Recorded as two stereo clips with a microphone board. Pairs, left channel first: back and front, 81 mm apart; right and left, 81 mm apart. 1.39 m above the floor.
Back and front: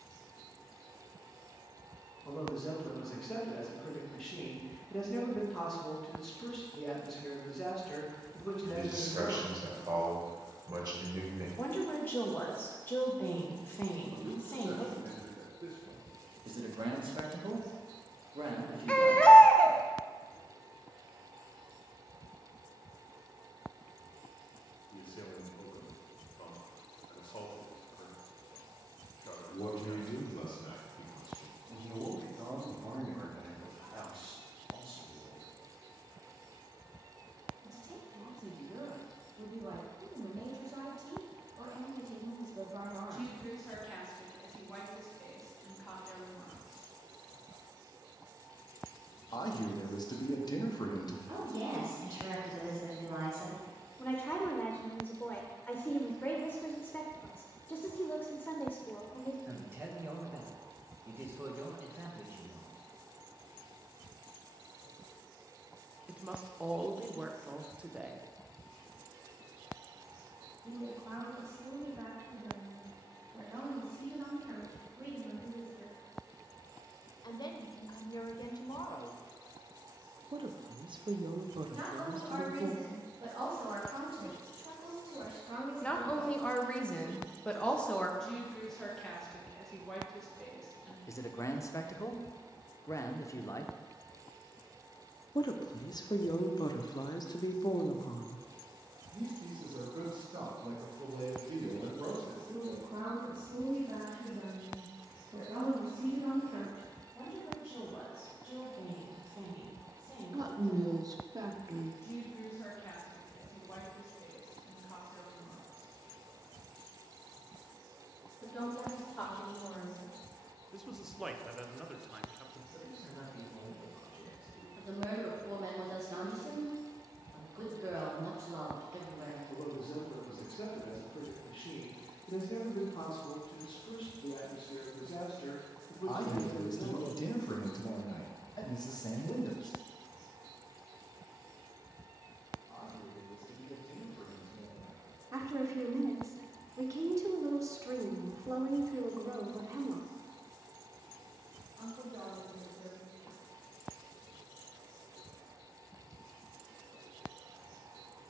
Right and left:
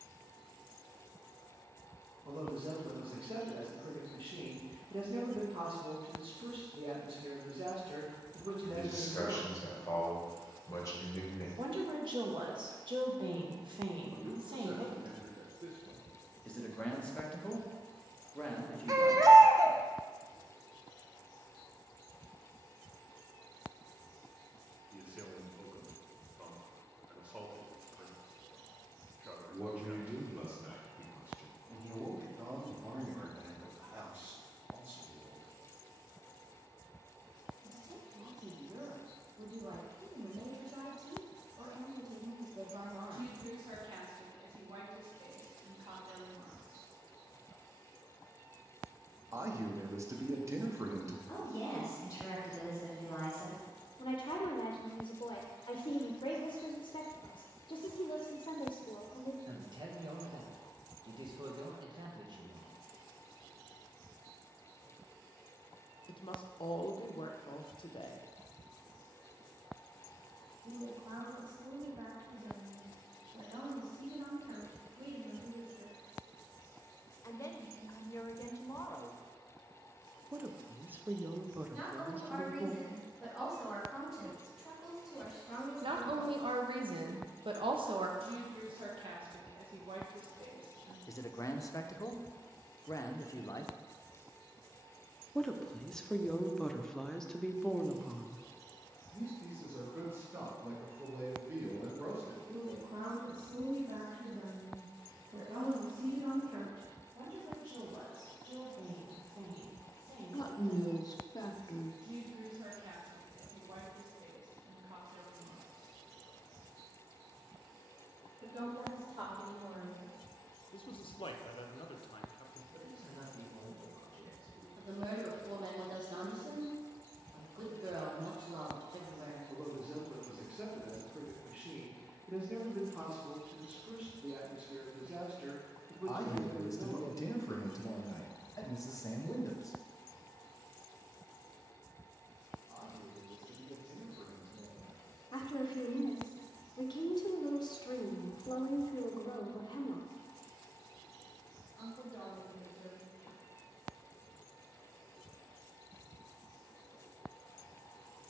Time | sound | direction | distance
2.2 | a man speaking | 95° left | 1.8 m
8.6 | a man speaking | 40° right | 1.5 m
11.6 | a woman speaking | 115° left | 1.1 m
14.1 | a man speaking | 45° left | 0.9 m
16.4 | a man speaking | 15° right | 1.1 m
18.9 | a baby crying | 110° left | 0.5 m
24.9 | a man speaking | 165° left | 1.3 m
29.5 | a man speaking | 160° left | 1.1 m
31.7 | a man speaking | 20° left | 2 m
37.6 | a woman speaking | 45° left | 1.3 m
43.1 | a woman speaking | 90° left | 1.8 m
49.3 | a man speaking | 145° left | 0.8 m
51.3 | a woman speaking | 40° right | 3 m
54.0 | a woman speaking | 105° right | 0.6 m
59.5 | a man speaking | 65° left | 1.1 m
66.1 | a woman speaking | 75° right | 0.6 m
70.6 | a woman speaking | 60° left | 2.0 m
77.2 | a woman speaking | 145° right | 0.7 m
80.3 | a woman speaking | 20° left | 0.5 m
81.7 | a woman speaking | 5° left | 2 m
85.8 | a woman speaking | 100° left | 0.7 m
88.2 | a woman speaking | 95° left | 1.5 m
91.1 | a man speaking | 135° right | 0.5 m
95.3 | a woman speaking | 170° right | 0.5 m
99.1 | a man speaking | 25° left | 1.3 m
102.5 | a woman speaking | 40° left | 1.6 m
107.1 | a woman speaking | 70° left | 1.6 m
110.3 | a woman speaking | 45° right | 0.7 m
112.0 | a woman speaking | 120° left | 1.0 m
118.4 | a woman speaking | 95° left | 2.5 m
120.7 | a man speaking | 85° right | 0.6 m
122.7 | a man speaking | 75° left | 1.8 m
124.8 | a woman speaking | 55° left | 1.2 m
129.5 | a man speaking | 165° left | 1.0 m
136.1 | a man speaking | 140° right | 0.7 m
142.7 | a man speaking | 65° left | 2.5 m
145.3 | a woman speaking | 55° right | 0.8 m
151.8 | a woman speaking | 20° right | 2 m